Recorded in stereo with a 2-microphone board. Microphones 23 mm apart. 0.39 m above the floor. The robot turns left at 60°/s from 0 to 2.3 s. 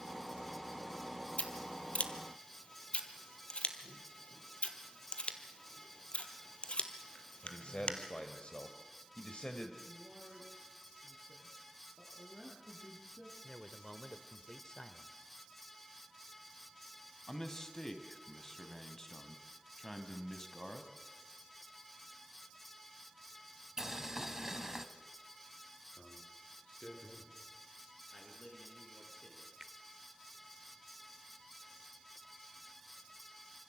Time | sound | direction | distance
1.4 | scissors | 70° left (ahead or behind) | 1.8 m
7.4 | a man speaking | 45° left (ahead or behind) | 2.0 m
9.8 | a man speaking | centre (ahead or behind) | 6.5 m
13.4 | a man speaking | 30° left (ahead or behind) | 1.3 m
17.3 | a man speaking | 25° left (ahead or behind) | 2.5 m
23.8 | boiling | 20° right (ahead or behind) | 1.5 m
26.0 | a man speaking | 70° left (ahead or behind) | 8 m
28.1 | a man speaking | 55° left (ahead or behind) | 7 m
29.6 | a finger snap | 30° right (ahead or behind) | 0.9 m